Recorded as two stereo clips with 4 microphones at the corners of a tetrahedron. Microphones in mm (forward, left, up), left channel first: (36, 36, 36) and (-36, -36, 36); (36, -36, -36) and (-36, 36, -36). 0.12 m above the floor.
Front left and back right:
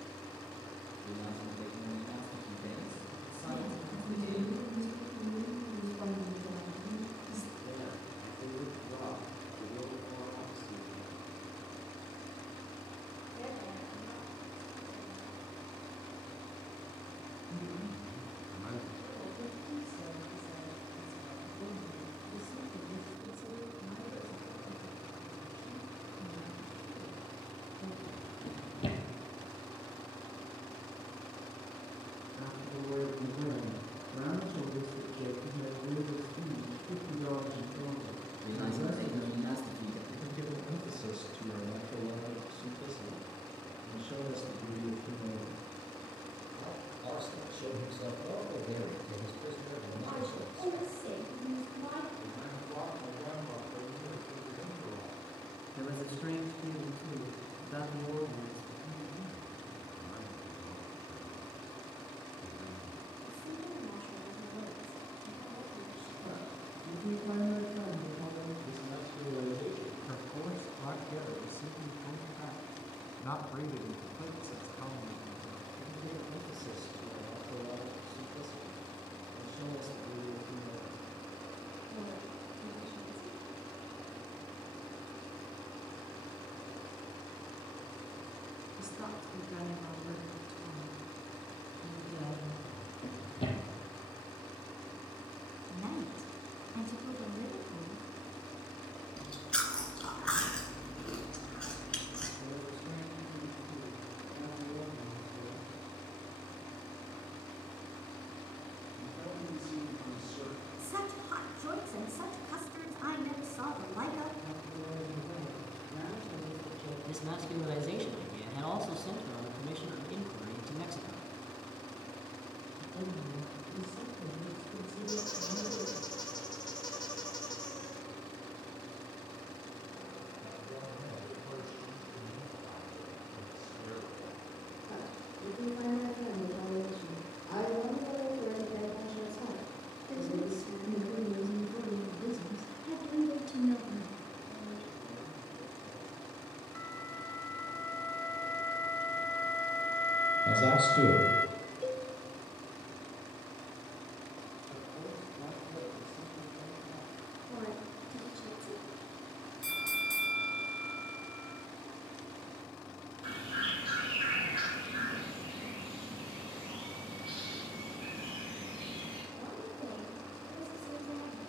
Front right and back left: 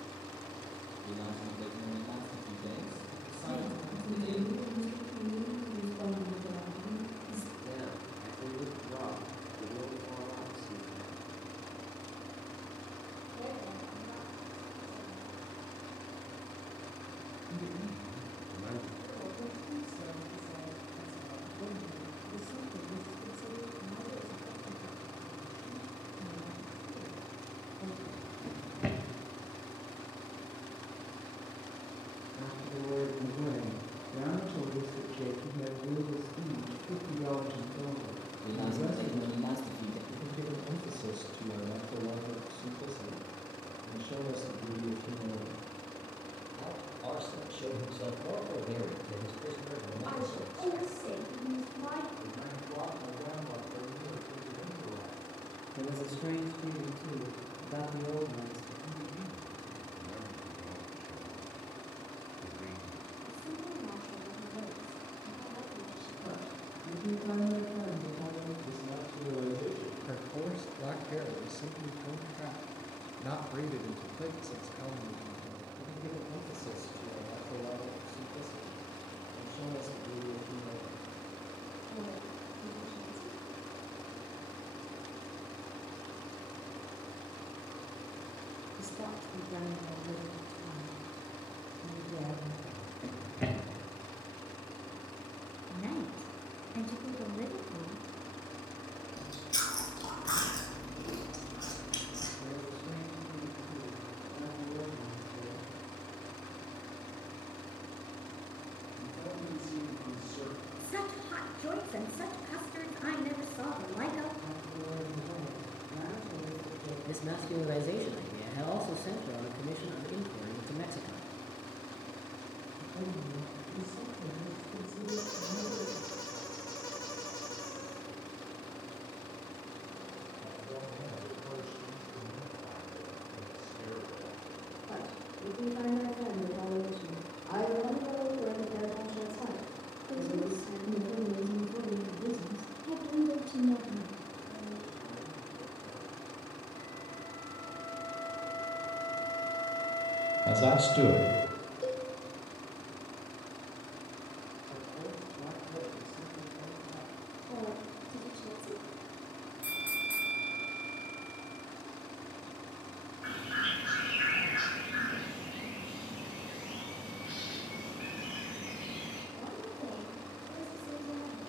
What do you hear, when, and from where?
1.0 s a man speaking: 110° left, 3 m
3.5 s a woman speaking: 170° right, 2 m
7.6 s a man speaking: 45° left, 3.5 m
13.4 s a woman speaking: 125° left, 3 m
17.5 s a man speaking: 165° left, 1.3 m
19.0 s a woman speaking: 70° right, 4.5 m
21.4 s a woman speaking: 5° right, 1.9 m
28.1 s a drawer: 55° left, 1.4 m
32.4 s a woman speaking: 125° right, 1.7 m
38.4 s a man speaking: 85° right, 1.7 m
40.1 s a man speaking: 150° left, 2 m
46.6 s a man speaking: 145° right, 2.5 m
49.9 s a woman speaking: 140° right, 4 m
52.2 s a man speaking: 145° left, 5 m
55.8 s a man speaking: 20° right, 1.7 m
58.8 s a man speaking: 55° left, 1.4 m
63.2 s a woman speaking: 145° right, 3 m
66.2 s a woman speaking: 110° right, 4.5 m
68.6 s a man speaking: 170° left, 4 m
70.1 s a man speaking: 30° left, 1.1 m
75.8 s a man speaking: 100° right, 2 m
81.9 s a woman speaking: 105° right, 5 m
88.8 s a woman speaking: 145° left, 1.8 m
92.6 s a drawer: 30° left, 2 m
95.7 s a woman speaking: 105° right, 1.3 m
99.2 s chewing: 30° right, 1.8 m
102.4 s a man speaking: 105° right, 3 m
108.9 s a man speaking: 60° right, 4.5 m
110.8 s a woman speaking: 105° right, 1.2 m
114.4 s a woman speaking: 140° left, 4.5 m
117.1 s a man speaking: 60° right, 1.2 m
122.8 s a woman speaking: 130° left, 4.5 m
125.1 s a squeak: straight ahead, 1.6 m
130.4 s a man speaking: 150° right, 2.5 m
134.9 s a woman speaking: 10° left, 3 m
140.1 s a woman speaking: 145° left, 1.9 m
144.4 s a man speaking: 40° right, 3 m
146.8 s a flute: 20° right, 0.5 m
150.5 s a man speaking: 45° left, 2 m
151.8 s a cowbell: 60° right, 1.2 m
154.7 s a man speaking: 25° right, 3 m
157.5 s a woman speaking: 55° right, 2.0 m
159.6 s a bell: 125° left, 1.3 m
163.2 s a bird: 145° right, 5 m
169.3 s a woman speaking: 90° right, 4.5 m